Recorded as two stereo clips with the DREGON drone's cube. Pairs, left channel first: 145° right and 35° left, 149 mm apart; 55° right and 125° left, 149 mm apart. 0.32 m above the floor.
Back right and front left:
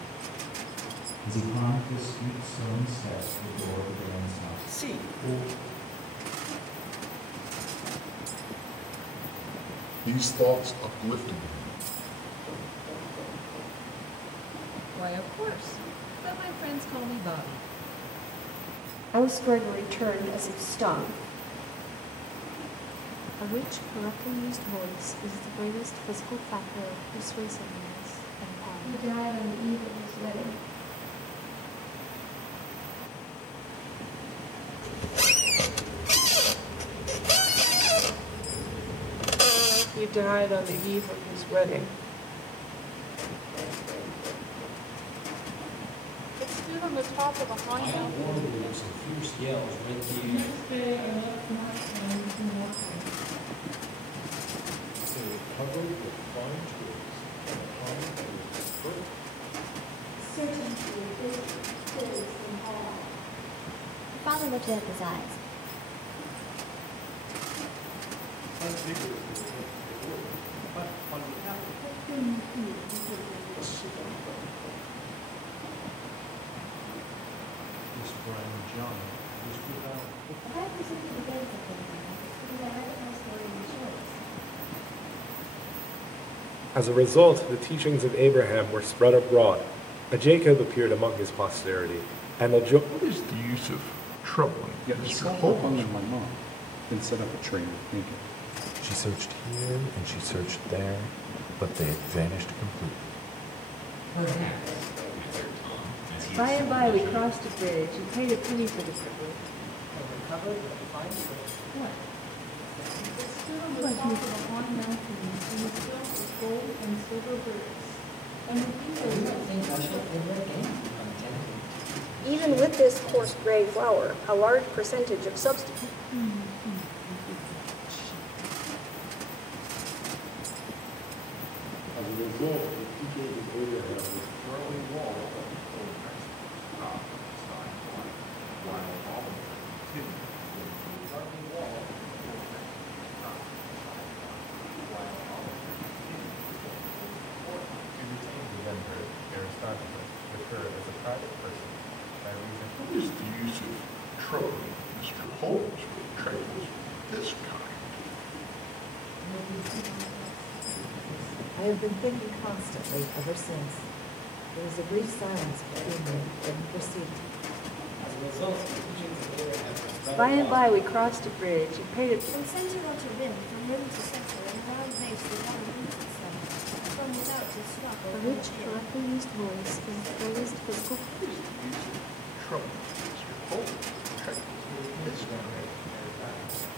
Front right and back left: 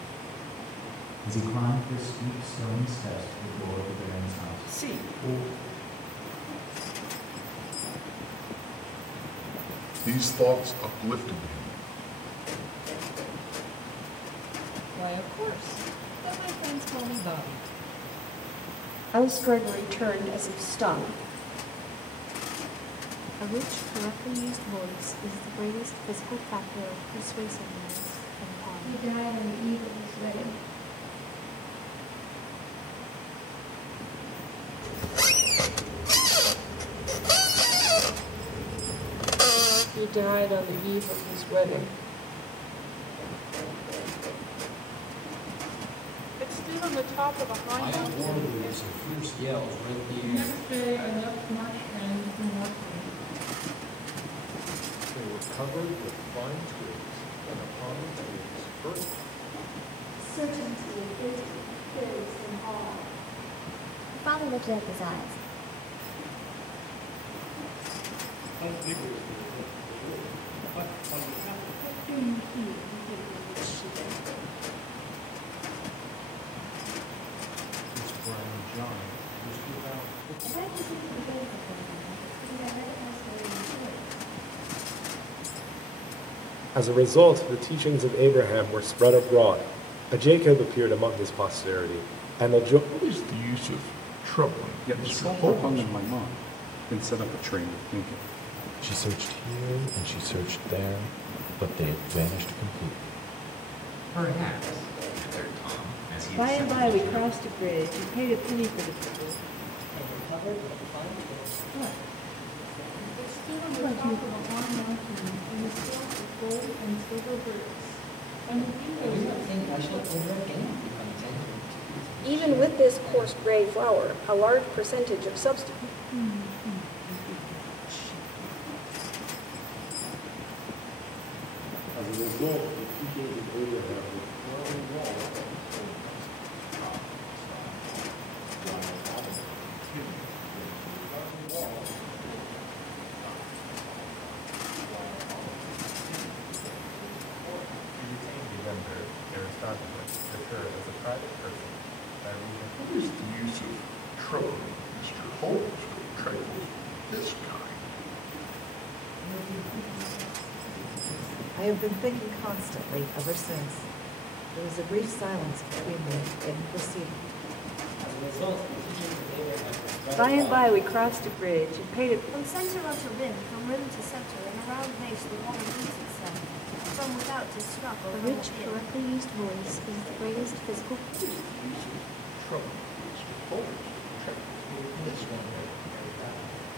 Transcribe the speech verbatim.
As he climbed the steep stone steps to the door of the Baron's house. See. These thoughts uplifted him. Why, of course. But my friends call me Bobby. Alice Gregory turned as if stung. A rich, correctly used voice is the greatest physical factor of persuasiveness and power. The glad and the evil is ready. He died on the eve of his wedding. It stood on the top of a high mountain. I warriors and fierce yells rent the air. They are not much time to walk. They were covered with fine twigs, and upon the twigs earth. Certainty of wisdom fills them all. Father looked up his eyes. As a result, the teachings of Abraham were spread abroad. A Jacob appeared among his posterity, and a jo- What is the use of troubling? Yet the scroll hung in my mind, and set up a train of thinking. She searched here and she searched there, but they had vanished completely. Perhaps. By and by we crossed a bridge and paid a penny for the bridge. And we covered the fine fish. What? It stood on the top of a high mountain, and was filled with gold and silver birds. And the people I don't think I shall ever again. Even with this coarse gray flour, a large percentage of substance. As a result, the teachings of Abraham was firmly walled up to the top of the sky, while all of them continued to firmly walled up to the top of the sky, while all of them continued to She retained the younger Aristobulus with her as a private person by reason. What is the use of troubling Mister Holmes with trifles this kind? I have been thinking constantly ever since. There was a brief silence between them, then he proceeded. By and by we crossed a bridge and paid it. From center to rim, from rim to center, in a round race the water beats itself. From without to stop. A rich, correctly used voice is the greatest physical food. Trouble.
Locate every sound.
1.2 s a man speaking: 125° right, 10 m; by 5.7 s 110° right, 10.5 m
4.7 s a man speaking: 60° right, 3.5 m
10.1 s a man speaking: 155° right, 1.9 m
15.0 s a woman speaking: 80° left, 1.8 m
19.1 s a woman speaking: 40° left, 1.6 m
23.4 s a woman speaking: 110° right, 1.0 m
28.8 s a woman speaking: 25° right, 6 m
34.8 s a squeak: 115° right, 0.8 m
40.0 s a woman speaking: 95° left, 1.2 m
46.4 s a woman speaking: 45° left, 2 m
47.7 s a man speaking: 105° right, 5 m
50.2 s a woman speaking: 125° right, 9.5 m
55.1 s a man speaking: 115° right, 3.5 m
60.2 s a woman speaking: 105° right, 7 m
64.1 s a woman speaking: 5° left, 2.0 m
68.6 s a man speaking: 45° right, 6.5 m
71.8 s a woman speaking: 30° right, 4.5 m
77.9 s a man speaking: 10° left, 3 m
80.4 s a woman speaking: 30° right, 9 m
86.8 s a man speaking: 95° left, 1.0 m
92.9 s a man speaking: 100° left, 1.3 m
94.9 s a man speaking: 20° left, 3.5 m
98.8 s a man speaking: 95° left, 1.1 m
104.1 s a man speaking: 120° right, 6.5 m
106.4 s a woman speaking: 20° right, 3.5 m
109.9 s a man speaking: 35° right, 4.5 m
111.7 s a woman speaking: 95° right, 2 m
113.2 s a woman speaking: 75° right, 9.5 m
119.0 s a man speaking: 85° right, 8 m
122.2 s a woman speaking: 90° left, 1.0 m
125.8 s a woman speaking: 65° right, 2 m
131.9 s a man speaking: 95° right, 4.5 m
134.4 s a man speaking: 35° right, 5.5 m
141.1 s a man speaking: 55° right, 4.5 m
147.9 s a man speaking: 10° left, 2 m
152.8 s a man speaking: 5° left, 5.5 m
159.2 s a woman speaking: 65° right, 7 m
161.6 s a woman speaking: 150° right, 1.1 m
168.0 s a man speaking: 85° right, 6 m
170.2 s a woman speaking: 70° left, 1.0 m
172.3 s a woman speaking: 145° right, 2 m
178.1 s a woman speaking: 165° right, 0.9 m
181.1 s a man speaking: 50° right, 3 m
184.7 s a man speaking: 65° right, 6.5 m